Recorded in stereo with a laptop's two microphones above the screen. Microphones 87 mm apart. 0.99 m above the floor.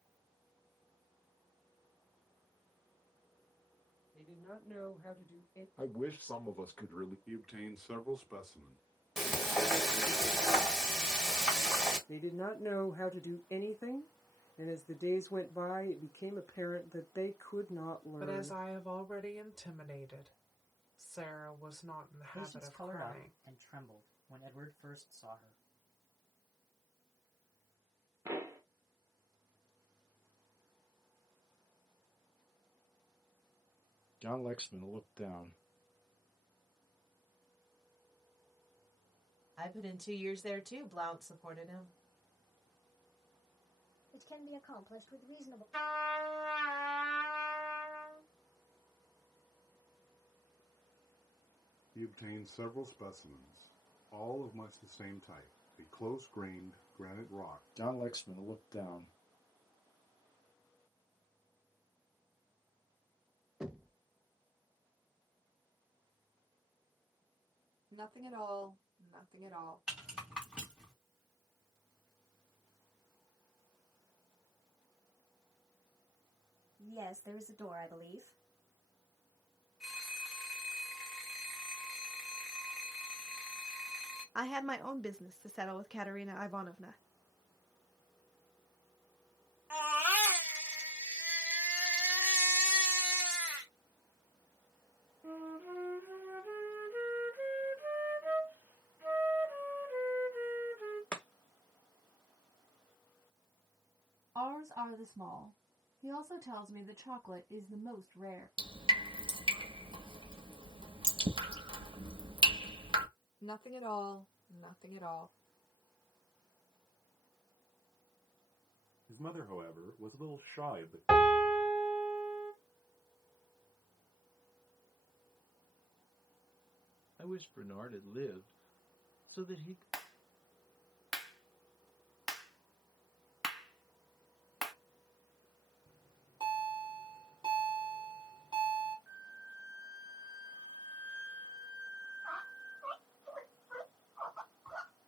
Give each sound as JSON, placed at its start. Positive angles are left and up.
{"t": 4.1, "sound": "a woman speaking", "side_deg": -5, "distance_m": 1.5}
{"t": 5.8, "sound": "a man speaking", "side_deg": 20, "distance_m": 1.1}
{"t": 7.3, "sound": "a man speaking", "side_deg": -5, "distance_m": 1.2}
{"t": 9.2, "sound": "frying", "side_deg": 0, "distance_m": 1.5}
{"t": 12.1, "sound": "a woman speaking", "side_deg": 35, "distance_m": 0.6}
{"t": 18.2, "sound": "a woman speaking", "side_deg": 0, "distance_m": 1.5}
{"t": 22.3, "sound": "a man speaking", "side_deg": -30, "distance_m": 0.9}
{"t": 28.2, "sound": "a pop", "side_deg": -35, "distance_m": 1.0}
{"t": 34.2, "sound": "a man speaking", "side_deg": 15, "distance_m": 0.6}
{"t": 39.6, "sound": "a woman speaking", "side_deg": -5, "distance_m": 1.6}
{"t": 44.1, "sound": "a woman speaking", "side_deg": 40, "distance_m": 0.8}
{"t": 45.7, "sound": "a trumpet", "side_deg": 0, "distance_m": 0.9}
{"t": 52.0, "sound": "a man speaking", "side_deg": 35, "distance_m": 0.6}
{"t": 57.8, "sound": "a man speaking", "side_deg": 45, "distance_m": 0.9}
{"t": 63.6, "sound": "knocking", "side_deg": -5, "distance_m": 0.5}
{"t": 67.9, "sound": "a woman speaking", "side_deg": -65, "distance_m": 1.2}
{"t": 69.9, "sound": "a rattle", "side_deg": -5, "distance_m": 1.5}
{"t": 76.8, "sound": "a woman speaking", "side_deg": -35, "distance_m": 1.2}
{"t": 79.8, "sound": "a phone ringing", "side_deg": 0, "distance_m": 0.8}
{"t": 84.3, "sound": "a woman speaking", "side_deg": -5, "distance_m": 0.5}
{"t": 89.7, "sound": "a baby crying", "side_deg": -15, "distance_m": 0.8}
{"t": 95.2, "sound": "a flute", "side_deg": -20, "distance_m": 0.5}
{"t": 101.1, "sound": "chopping", "side_deg": 15, "distance_m": 0.6}
{"t": 104.3, "sound": "a woman speaking", "side_deg": -30, "distance_m": 0.8}
{"t": 108.6, "sound": "dripping", "side_deg": -80, "distance_m": 0.8}
{"t": 113.4, "sound": "a woman speaking", "side_deg": 70, "distance_m": 0.7}
{"t": 119.1, "sound": "a man speaking", "side_deg": -25, "distance_m": 0.7}
{"t": 121.1, "sound": "a piano", "side_deg": -5, "distance_m": 1.4}
{"t": 127.2, "sound": "a man speaking", "side_deg": 15, "distance_m": 0.7}
{"t": 129.9, "sound": "a clap", "side_deg": 5, "distance_m": 0.8}
{"t": 135.9, "sound": "a bell", "side_deg": -65, "distance_m": 1.2}
{"t": 139.1, "sound": "a flute", "side_deg": -20, "distance_m": 0.6}
{"t": 142.2, "sound": "a squeak", "side_deg": 5, "distance_m": 1.3}